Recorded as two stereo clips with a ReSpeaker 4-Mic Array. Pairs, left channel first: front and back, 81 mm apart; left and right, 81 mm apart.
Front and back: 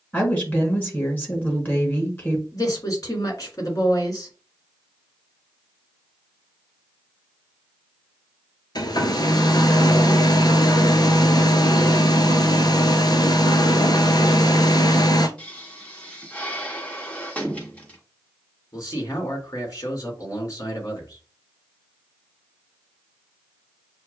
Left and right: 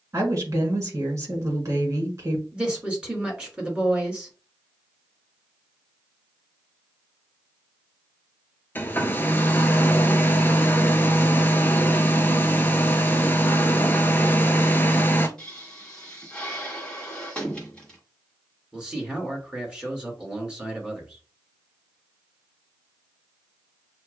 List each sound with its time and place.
0.1 s a woman speaking: 55° right, 2 m
2.5 s a woman speaking: 20° right, 2.5 m
8.8 s a hair dryer: 25° left, 0.7 m
15.4 s a pop: 35° left, 1.6 m
18.7 s a man speaking: 15° right, 2 m